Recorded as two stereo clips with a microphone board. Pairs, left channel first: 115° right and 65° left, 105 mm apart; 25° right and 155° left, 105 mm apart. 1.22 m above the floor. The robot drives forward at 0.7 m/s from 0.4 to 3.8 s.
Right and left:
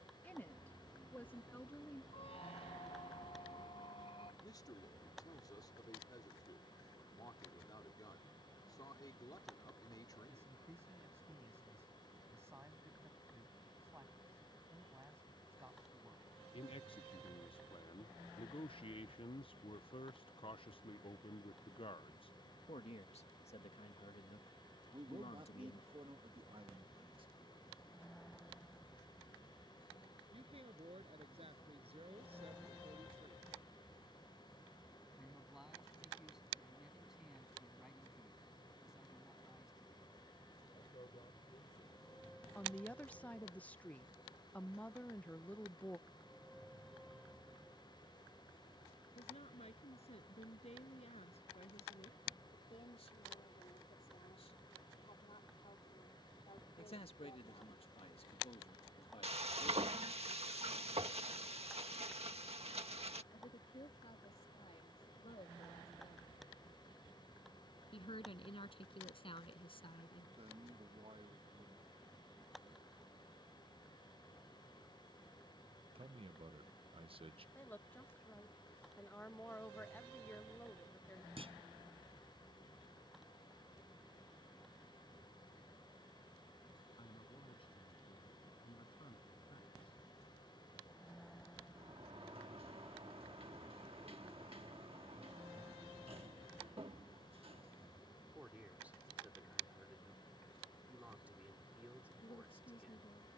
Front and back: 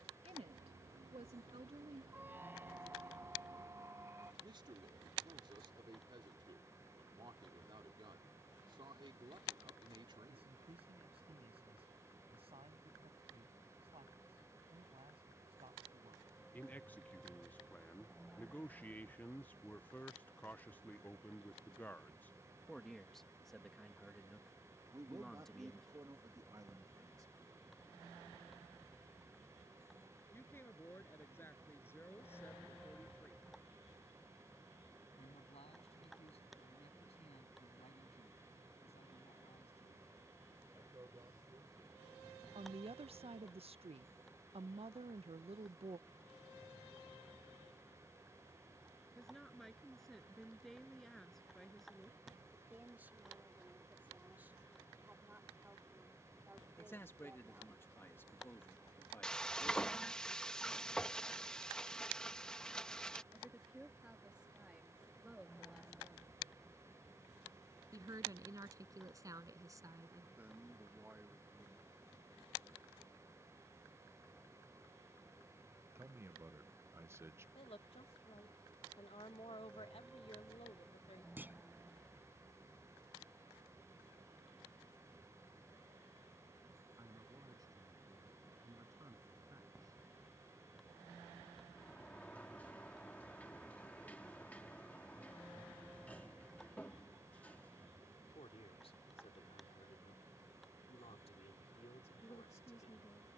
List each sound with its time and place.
0.2 s a woman speaking: 175° left
2.1 s a squeak: 130° right; by 4.3 s 140° right
4.4 s a man speaking: 160° right
10.3 s a man speaking: 135° left
16.5 s a man speaking: 95° right
22.7 s a man speaking: 110° right
24.9 s a man speaking: 100° left
30.3 s a woman speaking: 45° left
35.2 s a man speaking: 15° right
40.7 s a man speaking: 145° right
42.5 s a woman speaking: 170° left
49.1 s a woman speaking: 110° right
52.5 s a woman speaking: 130° right
56.8 s a man speaking: 90° right
59.2 s frying: 60° left
63.3 s a woman speaking: 120° right
67.9 s a woman speaking: 145° right
70.4 s a man speaking: 85° left
76.0 s a man speaking: 95° left
77.5 s a woman speaking: 40° right
81.4 s a clunk: 85° left
87.0 s a man speaking: 145° right
91.8 s a sliding door: 50° left
98.3 s a man speaking: 10° right
102.2 s a woman speaking: 80° right